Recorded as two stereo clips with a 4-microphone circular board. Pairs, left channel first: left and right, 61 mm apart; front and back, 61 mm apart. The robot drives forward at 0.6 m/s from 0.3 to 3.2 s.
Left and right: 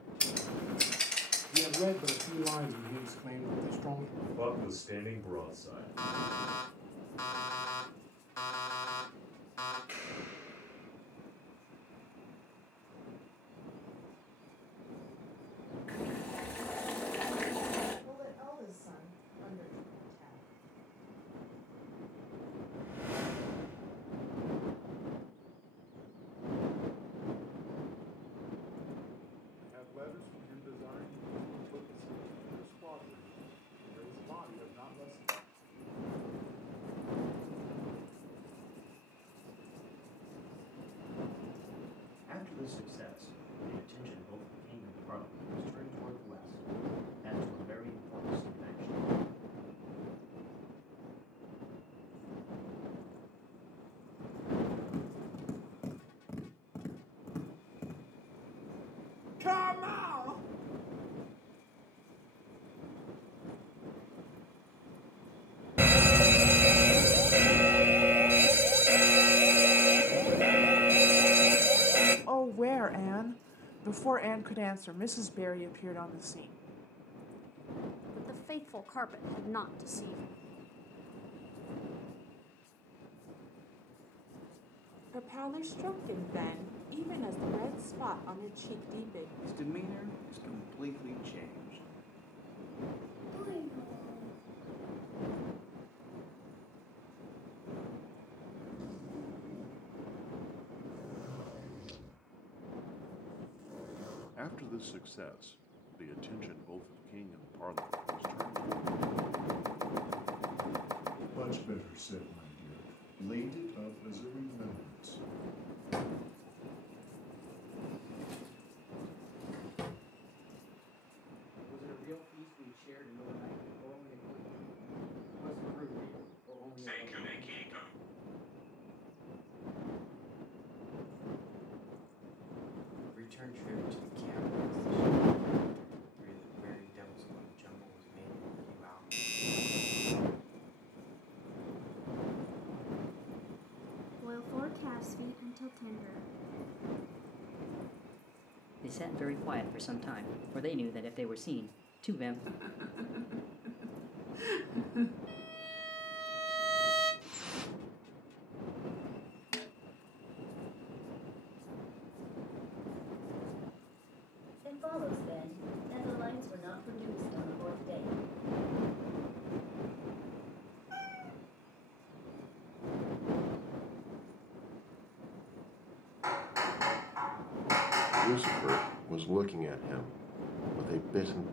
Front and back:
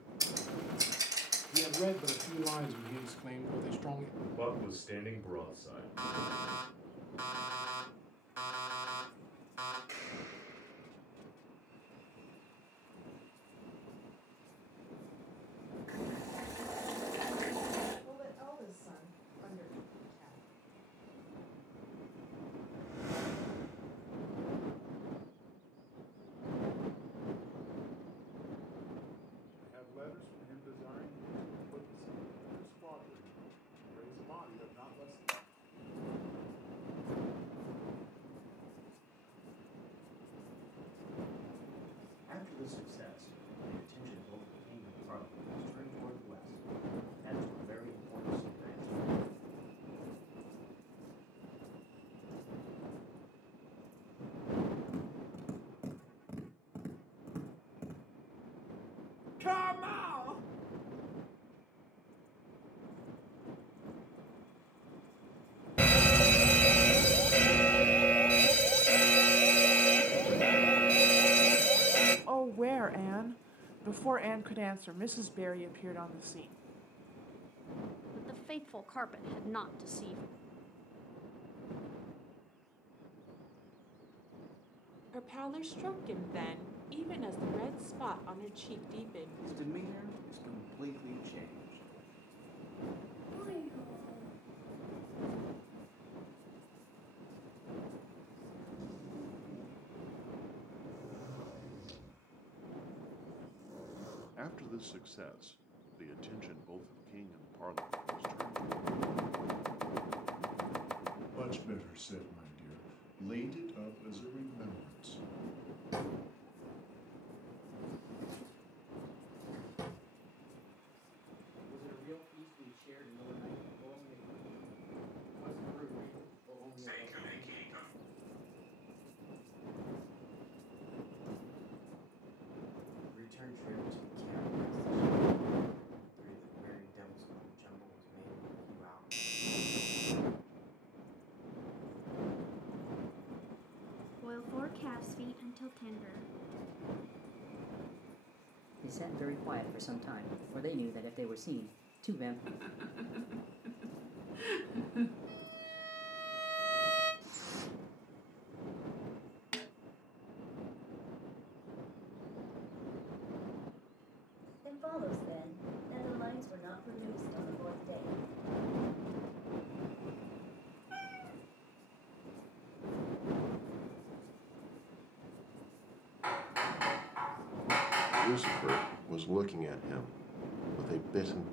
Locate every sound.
0.2 s scissors: 160° left, 1.5 m; by 2.5 s 170° left, 3 m
1.5 s a man speaking: 55° right, 1.8 m; by 4.1 s 95° right, 1.5 m
4.2 s a man speaking: 120° right, 6 m
6.0 s an alarm clock: 120° left, 3 m
9.9 s an explosion: 150° right, 8.5 m
15.9 s boiling: 155° left, 3 m
18.1 s a woman speaking: 110° right, 3 m
22.7 s a whoosh: 150° right, 3.5 m
29.6 s a man speaking: 130° right, 2 m
35.3 s tapping: 95° right, 1.2 m
42.3 s a man speaking: 155° right, 7.5 m
54.9 s tapping: 130° left, 2.5 m
59.4 s a shout: 125° right, 2.5 m
65.8 s an alarm: 60° right, 0.8 m
72.3 s a woman speaking: 125° left, 0.6 m
78.2 s a woman speaking: 70° left, 0.6 m
85.1 s a woman speaking: 105° right, 1.0 m
89.4 s a man speaking: 140° left, 1.8 m
93.3 s a child speaking: 120° right, 6 m
98.6 s a zipper: 170° right, 6 m
104.4 s a man speaking: 125° left, 0.6 m
107.8 s chopping: 80° right, 0.9 m
111.3 s a man speaking: 80° left, 1.7 m
115.9 s a drawer: straight behind, 5.5 m
121.7 s a man speaking: 150° left, 4 m
126.8 s whispering: 160° left, 1.1 m
133.1 s a man speaking: straight behind, 5 m
139.1 s a doorbell: 70° left, 1.1 m
144.2 s a woman speaking: 75° right, 1.3 m
148.8 s a man speaking: 170° left, 0.7 m
152.5 s laughter: 125° right, 3.5 m
155.3 s a violin: 155° left, 4.5 m
157.2 s dripping: 165° right, 1.4 m
159.5 s a snare drum: 65° left, 1.5 m
164.6 s a woman speaking: 155° right, 8.5 m
170.9 s a cat meowing: 120° right, 4.5 m
176.2 s hammering: 115° right, 2.0 m
178.2 s a man speaking: 120° right, 0.9 m